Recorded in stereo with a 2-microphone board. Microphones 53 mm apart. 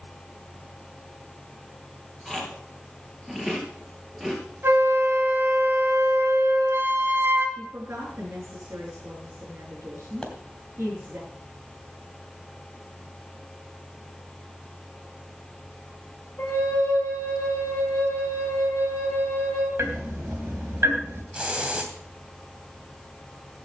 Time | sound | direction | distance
2.2 | chewing | 5° right (ahead or behind) | 3.5 m
4.6 | a flute | 50° right (ahead or behind) | 3.5 m
7.6 | a woman speaking | 65° right (ahead or behind) | 5.5 m
10.2 | a pop | 20° left (ahead or behind) | 2.5 m
16.4 | a flute | 40° left (ahead or behind) | 4.5 m
19.8 | ticking | 60° right (ahead or behind) | 2.5 m
21.3 | a hiss | 20° right (ahead or behind) | 2.5 m